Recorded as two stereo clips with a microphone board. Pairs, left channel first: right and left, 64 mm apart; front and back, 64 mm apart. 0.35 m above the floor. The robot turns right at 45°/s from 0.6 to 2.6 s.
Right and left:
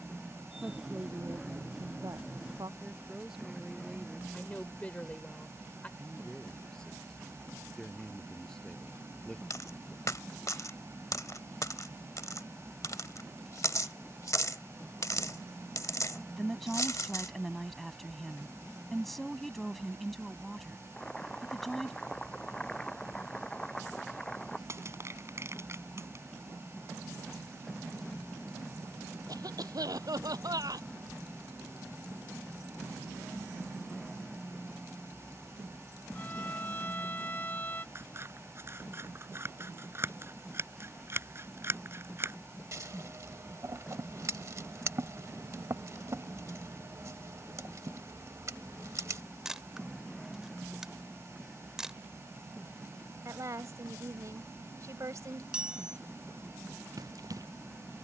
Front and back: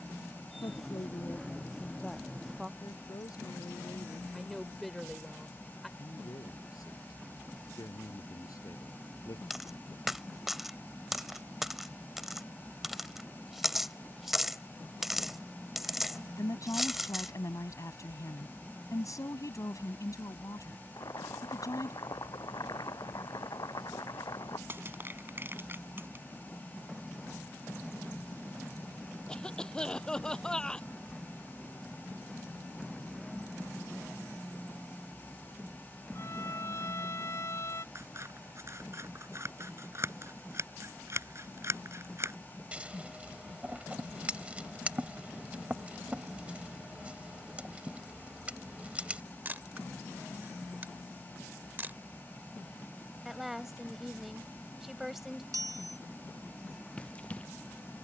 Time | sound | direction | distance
0.6 | a woman speaking | 15° left | ?
2.8 | a woman speaking | 5° left | ?
4.3 | a woman speaking | 80° right | ?
6.0 | a man speaking | 10° right | ?
9.5 | a dropped coin | 95° right | ?
16.4 | a woman speaking | straight ahead | ?
21.0 | boiling | 10° right | ?
24.7 | crushing | 130° left | ?
29.3 | a cough | 80° left | ?
36.1 | a violin | 35° right | ?
38.0 | scissors | 140° left | ?
42.7 | scissors | 115° left | ?
49.5 | a camera shutter | 165° left | ?
53.2 | a woman speaking | 95° left | ?
55.5 | a chime | 165° left | ?
57.0 | running footsteps | 70° left | ?